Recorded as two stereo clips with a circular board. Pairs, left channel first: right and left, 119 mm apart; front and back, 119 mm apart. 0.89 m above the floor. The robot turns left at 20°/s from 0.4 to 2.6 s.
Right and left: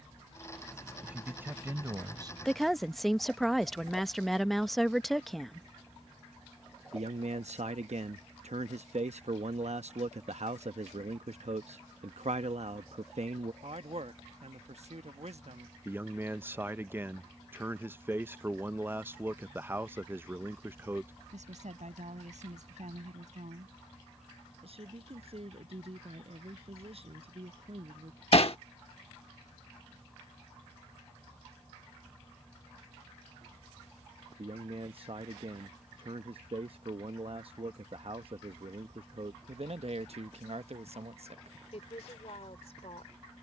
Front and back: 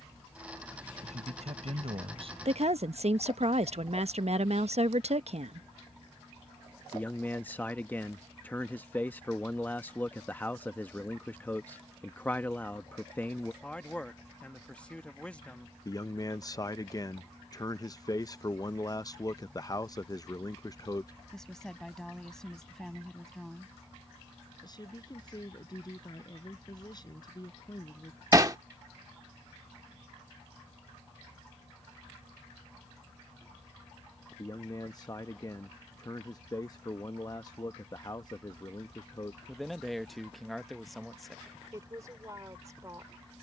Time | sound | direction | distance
1.0 | a man speaking | 170° left | ?
2.5 | a woman speaking | 175° right | ?
6.9 | a man speaking | 75° left | ?
13.6 | a man speaking | 80° left | ?
15.8 | a man speaking | 30° left | ?
21.3 | a woman speaking | 85° left | ?
24.6 | a woman speaking | 55° left | ?
28.3 | hammering | 120° right | ?
34.4 | a man speaking | 55° left | ?
39.5 | a man speaking | 90° left | ?
41.7 | a woman speaking | 120° right | ?